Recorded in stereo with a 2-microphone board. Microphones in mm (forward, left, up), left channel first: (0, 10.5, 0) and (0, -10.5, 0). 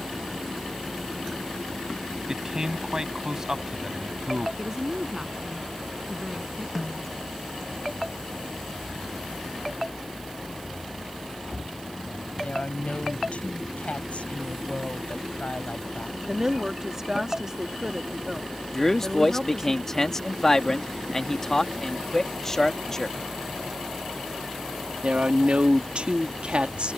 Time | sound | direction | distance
2.3 | a man speaking | 30° right (ahead or behind) | ?
4.6 | a woman speaking | 25° right (ahead or behind) | ?
6.8 | a snare drum | centre (ahead or behind) | ?
12.4 | a woman speaking | 80° left | ?
16.2 | a woman speaking | 25° right (ahead or behind) | ?
18.7 | a man speaking | 20° left (ahead or behind) | ?
25.0 | a woman speaking | 65° right (ahead or behind) | ?